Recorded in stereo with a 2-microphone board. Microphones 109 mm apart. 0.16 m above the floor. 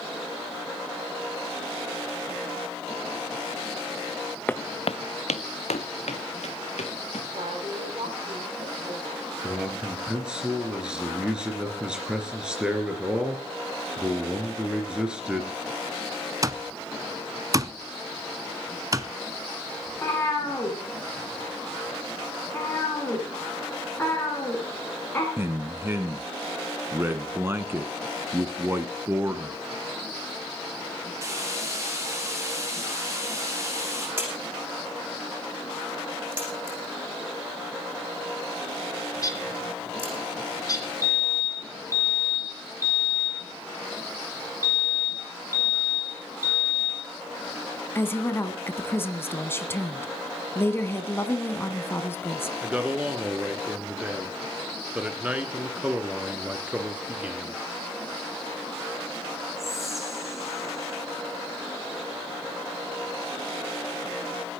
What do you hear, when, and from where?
4.5 s footsteps: 15° left (ahead or behind), 0.5 m; by 7.2 s 80° left, 4.5 m
7.3 s a woman speaking: 70° right (ahead or behind), 5.5 m
9.4 s a man speaking: 10° right (ahead or behind), 2.5 m
16.4 s an alarm clock: 35° right (ahead or behind), 0.7 m
19.9 s a cat meowing: 25° left (ahead or behind), 6.5 m
25.4 s a man speaking: 20° right (ahead or behind), 1.2 m
31.2 s frying: 25° right (ahead or behind), 8.5 m
34.2 s a crack: 20° right (ahead or behind), 9.5 m
39.1 s a bird: 30° left (ahead or behind), 2 m
41.0 s a fire alarm: 25° right (ahead or behind), 6.5 m
48.0 s a woman speaking: 20° left (ahead or behind), 1.3 m
52.6 s a man speaking: 15° right (ahead or behind), 1.9 m
59.6 s whispering: 5° right (ahead or behind), 8 m